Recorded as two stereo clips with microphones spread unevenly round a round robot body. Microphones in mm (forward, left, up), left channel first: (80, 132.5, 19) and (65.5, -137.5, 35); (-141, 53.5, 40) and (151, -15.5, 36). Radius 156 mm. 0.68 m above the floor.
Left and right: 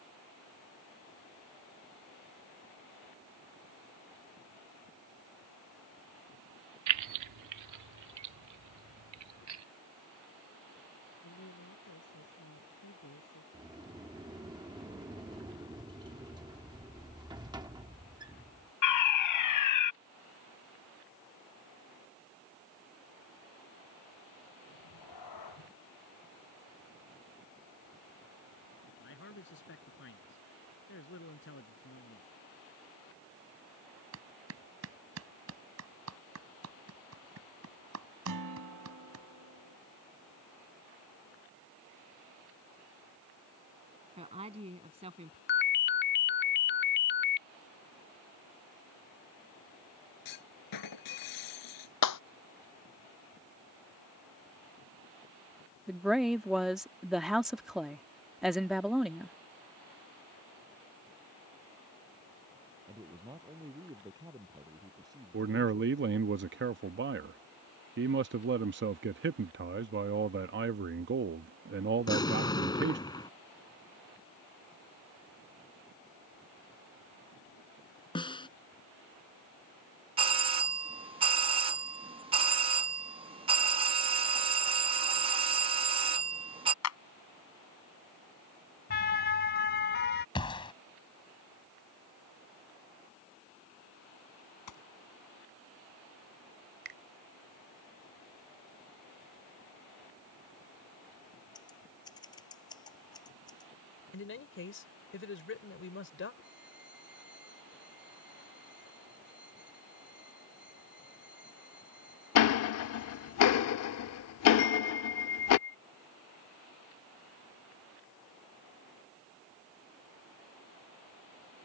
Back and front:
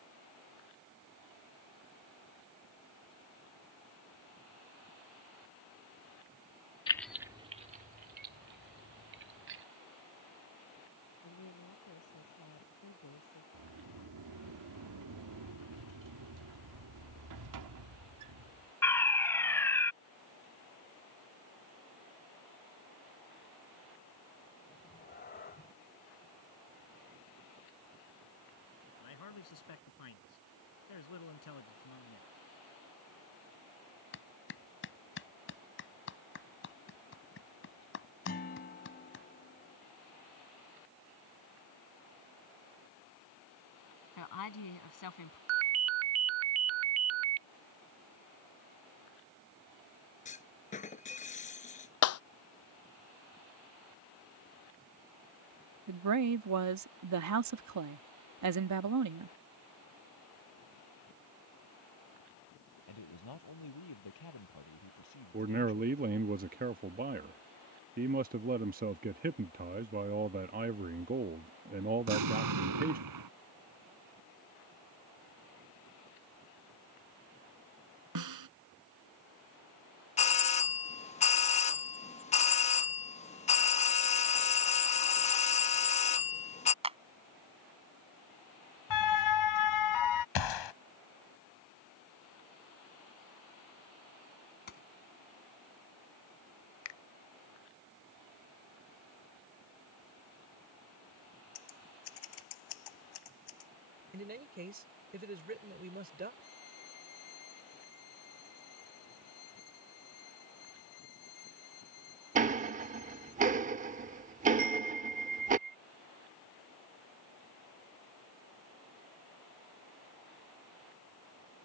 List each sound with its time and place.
6.9 s keys jangling: 120° right; by 9.6 s 65° right
11.2 s a woman speaking: 135° left
13.5 s a sliding door: 15° right
18.8 s a fire alarm: 85° left
24.7 s a cat meowing: 105° left
29.0 s a man speaking: 145° left
34.1 s a clap: 140° right
38.2 s a guitar: 130° right
44.2 s a woman speaking: 165° right
45.5 s a ringtone: 30° left
50.2 s a clunk: 100° left
52.0 s breaking glass: 130° left
55.9 s a woman speaking: 5° right
62.9 s a man speaking: 170° right
65.3 s a man speaking: 60° right
72.0 s an explosion: 10° left
78.2 s a snare drum: 15° left
80.2 s a doorbell: 150° right
86.8 s a clap: 60° left
88.9 s a siren: 150° left; by 90.2 s 145° left
90.3 s a gunshot: 165° left
94.7 s a gunshot: 110° left
96.8 s a finger snap: 150° right
101.5 s scissors: 165° left
104.1 s a man speaking: 45° left
106.4 s a violin: straight behind
112.3 s ticking: 55° left
114.6 s a chime: 45° left